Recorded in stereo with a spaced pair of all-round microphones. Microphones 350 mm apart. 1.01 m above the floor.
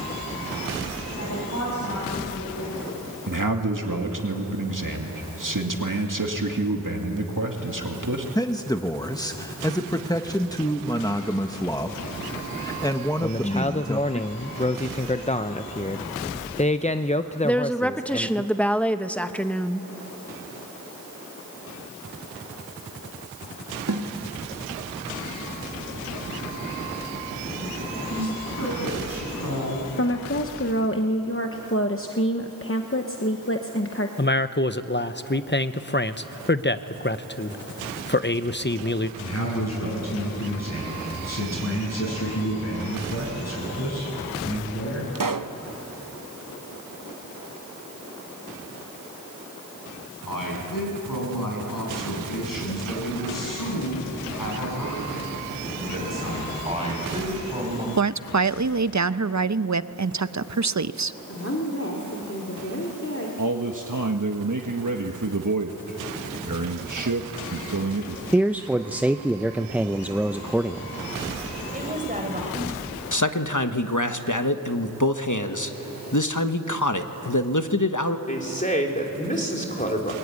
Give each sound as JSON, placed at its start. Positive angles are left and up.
{"t": 1.2, "sound": "a woman speaking", "side_deg": 60, "distance_m": 6.0}
{"t": 3.3, "sound": "a man speaking", "side_deg": -70, "distance_m": 2.0}
{"t": 8.3, "sound": "a man speaking", "side_deg": 10, "distance_m": 1.0}
{"t": 13.2, "sound": "a man speaking", "side_deg": 20, "distance_m": 0.5}
{"t": 17.4, "sound": "a woman speaking", "side_deg": 5, "distance_m": 0.9}
{"t": 23.9, "sound": "a snare drum", "side_deg": -65, "distance_m": 1.6}
{"t": 28.1, "sound": "a woman speaking", "side_deg": 70, "distance_m": 8.5}
{"t": 30.0, "sound": "a woman speaking", "side_deg": 40, "distance_m": 1.0}
{"t": 34.2, "sound": "a man speaking", "side_deg": 35, "distance_m": 0.8}
{"t": 39.2, "sound": "a man speaking", "side_deg": 50, "distance_m": 8.5}
{"t": 45.1, "sound": "a pop", "side_deg": -70, "distance_m": 0.8}
{"t": 50.3, "sound": "a man speaking", "side_deg": 75, "distance_m": 8.0}
{"t": 56.6, "sound": "a man speaking", "side_deg": -20, "distance_m": 7.0}
{"t": 58.0, "sound": "a woman speaking", "side_deg": -55, "distance_m": 0.6}
{"t": 61.3, "sound": "a woman speaking", "side_deg": 45, "distance_m": 3.0}
{"t": 63.4, "sound": "a man speaking", "side_deg": -65, "distance_m": 1.3}
{"t": 68.3, "sound": "a man speaking", "side_deg": -5, "distance_m": 0.5}
{"t": 71.7, "sound": "a woman speaking", "side_deg": -25, "distance_m": 4.5}
{"t": 73.1, "sound": "a man speaking", "side_deg": 60, "distance_m": 1.2}
{"t": 78.3, "sound": "a woman speaking", "side_deg": 25, "distance_m": 3.5}